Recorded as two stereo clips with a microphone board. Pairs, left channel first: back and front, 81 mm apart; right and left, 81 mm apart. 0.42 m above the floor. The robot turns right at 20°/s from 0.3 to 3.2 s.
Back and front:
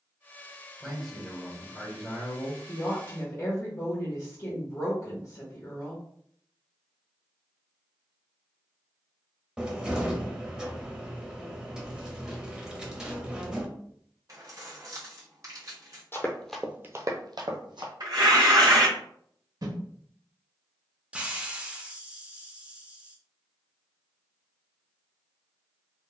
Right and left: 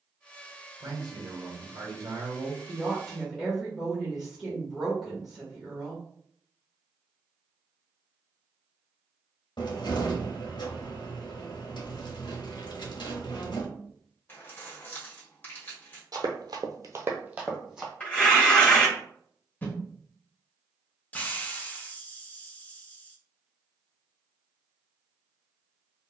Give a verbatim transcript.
Planks in a room are desirable. "He ought to have every bone in his skin broken," said the Earl.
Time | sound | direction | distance
0.8 | a man speaking | 90° left | 1.4 m
2.7 | a woman speaking | 160° left | 1.2 m
9.6 | a cupboard door | 80° right | 0.8 m
14.3 | keys jangling | 35° right | 1.4 m
16.1 | running footsteps | 120° left | 0.8 m
18.0 | tearing paper | 20° right | 1.6 m
19.6 | a whoosh | 25° right | 0.8 m
21.1 | a hiss | 55° right | 0.6 m